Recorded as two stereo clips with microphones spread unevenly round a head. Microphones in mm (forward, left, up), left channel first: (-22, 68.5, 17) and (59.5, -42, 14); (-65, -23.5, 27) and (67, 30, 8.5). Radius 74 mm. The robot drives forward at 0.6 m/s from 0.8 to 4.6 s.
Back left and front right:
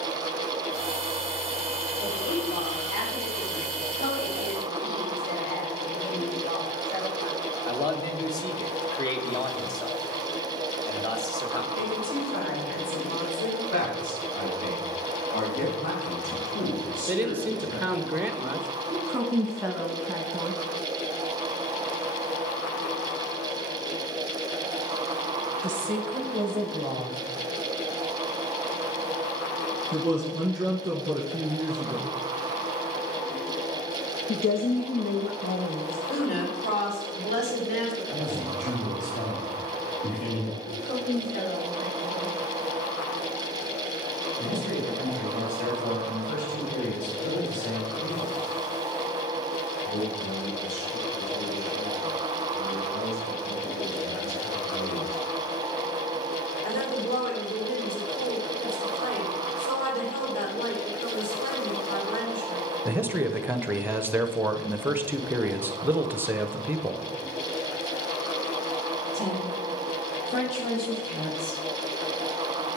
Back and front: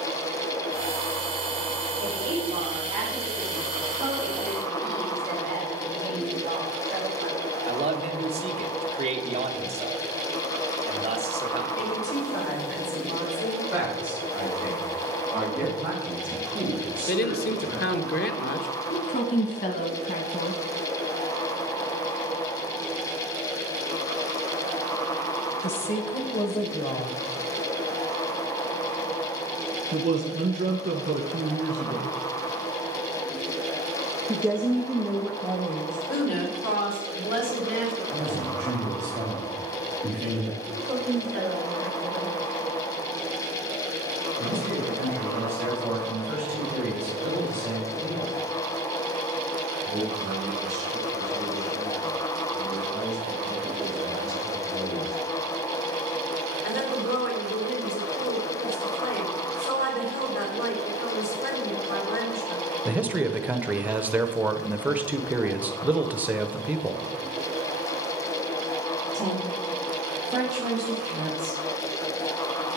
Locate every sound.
2.0 s a woman speaking: 80° left, 3.5 m; by 7.4 s 105° left, 3.5 m
7.7 s a man speaking: 65° left, 1.3 m
11.7 s a woman speaking: 160° left, 4 m
13.7 s a man speaking: 100° left, 4.5 m
17.1 s a man speaking: 130° right, 0.7 m
18.9 s a woman speaking: 120° right, 1.3 m
25.6 s a woman speaking: 125° right, 1.0 m
29.9 s a man speaking: 10° left, 1.2 m
34.3 s a woman speaking: 105° left, 0.8 m
36.1 s a woman speaking: 170° left, 3.5 m
38.1 s a man speaking: 95° left, 2 m
40.6 s a woman speaking: 115° left, 4.5 m
44.4 s a man speaking: 95° left, 3.5 m
49.9 s a man speaking: 90° left, 4.5 m
56.6 s a woman speaking: 175° right, 3 m
62.9 s a man speaking: 10° right, 0.7 m
69.1 s a woman speaking: 105° left, 5 m